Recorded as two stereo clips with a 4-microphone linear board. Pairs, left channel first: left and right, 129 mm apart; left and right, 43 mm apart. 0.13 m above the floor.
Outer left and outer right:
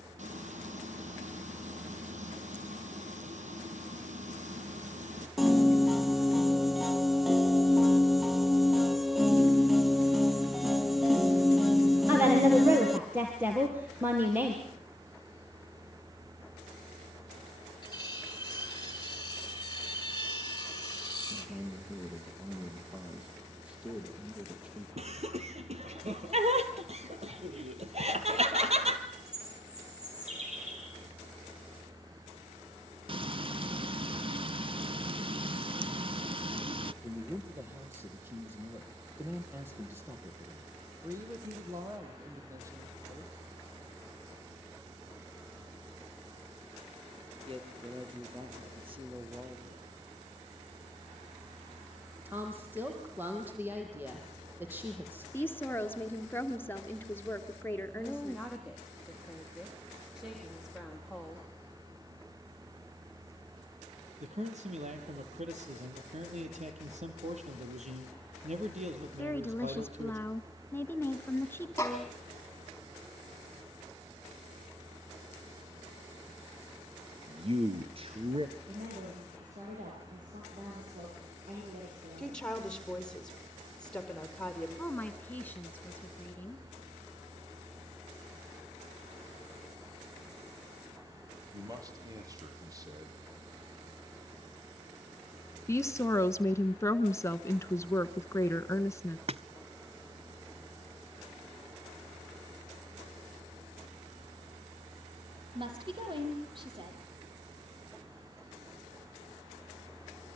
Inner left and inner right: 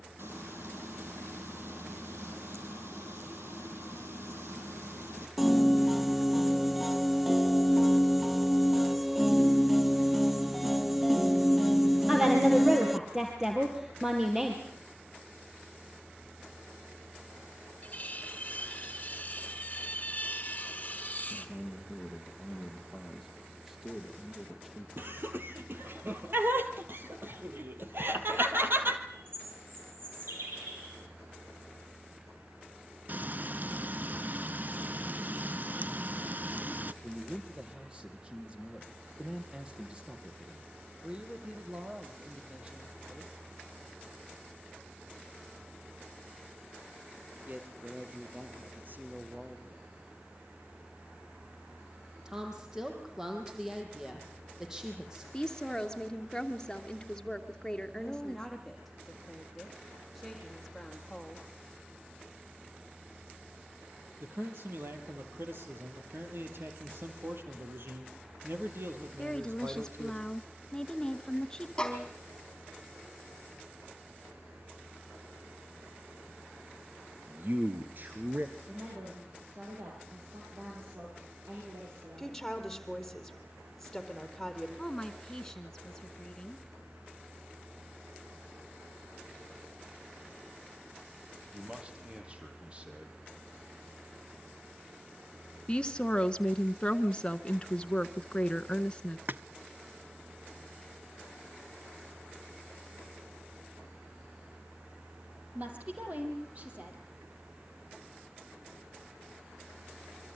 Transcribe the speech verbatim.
I got another rogue pack, Death Devil, my new name. When we went to the house of the King's Mother, the man asked him to stop there for them. Were you with Edith Laura on Independence Day? Look, when I drew back, I could see no wall. Tom still clung to the idea that she had... These sorrows made him throw himself into his work with greater earnestness. No, not a bit, declared Dick, shaking his brown poll. The current simulacrum of criticism, apparently attacking some portion of the regime, never deals with... Very delicious pulao, maybe made from the cheap... You trip. Two childish voices stuck in Arcadia. Oh, my patience was her greeting. You must answer, he said. These sorrows made him throw himself into his work with greater earnestness. Must be going, she said.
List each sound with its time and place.
0.2 s frying: 70° right (ahead or behind), 5.5 m
5.4 s a piano: centre (ahead or behind), 0.8 m
12.1 s a woman speaking: 15° right (ahead or behind), 3.5 m
17.8 s cutlery clinking: 30° left (ahead or behind), 2.5 m
21.3 s a man speaking: 10° right (ahead or behind), 4.5 m
25.0 s laughter: 55° right (ahead or behind), 3 m
29.1 s a bird: 60° right (ahead or behind), 8 m
33.1 s frying: 45° right (ahead or behind), 0.6 m
37.0 s a man speaking: 15° right (ahead or behind), 4 m
41.0 s a man speaking: 25° right (ahead or behind), 4 m
47.5 s a man speaking: 45° right (ahead or behind), 4 m
52.2 s a woman speaking: 15° right (ahead or behind), 5.5 m
55.3 s a woman speaking: 15° left (ahead or behind), 2.5 m
58.0 s a woman speaking: 5° right (ahead or behind), 5.5 m
64.2 s a man speaking: 60° right (ahead or behind), 4 m
69.2 s a woman speaking: 20° left (ahead or behind), 1.7 m
71.8 s a violin: 20° left (ahead or behind), 3.5 m
77.3 s a man speaking: 45° right (ahead or behind), 1.9 m
78.7 s a woman speaking: 80° right, 10 m
82.2 s a woman speaking: 5° left (ahead or behind), 4.5 m
84.8 s a woman speaking: 15° left (ahead or behind), 1.7 m
91.5 s a man speaking: 30° right (ahead or behind), 5 m
95.7 s a woman speaking: 25° left (ahead or behind), 1.4 m
99.3 s a splash: 50° right (ahead or behind), 0.6 m
105.5 s a woman speaking: 40° right (ahead or behind), 5.5 m